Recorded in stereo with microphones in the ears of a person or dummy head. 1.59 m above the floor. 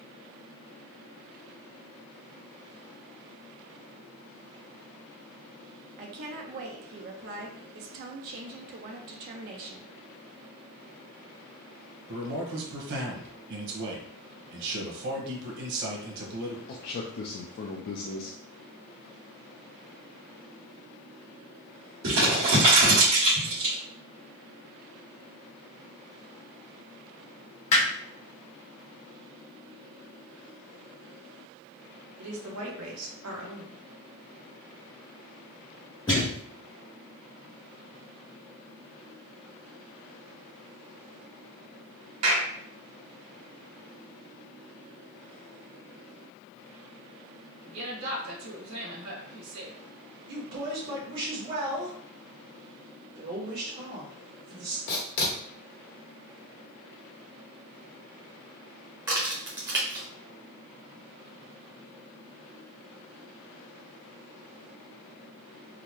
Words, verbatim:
"I cannot wait," he replied, his tone changing to one of determination. The remark was profound in its way, and showed a far deeper insight into political... I'll chuck this infernal business. It is the white race, our own. Get a doctor to examine her, he said. "You boys might wish as well." They all wished hard for the...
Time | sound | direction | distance
6.0 | a woman speaking | 50° right (ahead or behind) | 0.7 m
12.1 | a man speaking | 65° right (ahead or behind) | 1.2 m
16.7 | a man speaking | 55° left (ahead or behind) | 0.5 m
22.0 | crumpling | 65° right (ahead or behind) | 1.8 m
27.7 | hammering | 35° left (ahead or behind) | 1.1 m
32.2 | a woman speaking | 80° right | 1.0 m
36.1 | a thud | 20° left (ahead or behind) | 1.8 m
42.2 | a clap | 40° right (ahead or behind) | 1.0 m
47.7 | a woman speaking | 55° right (ahead or behind) | 1.9 m
50.3 | a woman speaking | 60° right (ahead or behind) | 1.4 m
54.9 | writing | 55° left (ahead or behind) | 1.5 m
59.1 | a crack | 15° right (ahead or behind) | 1.0 m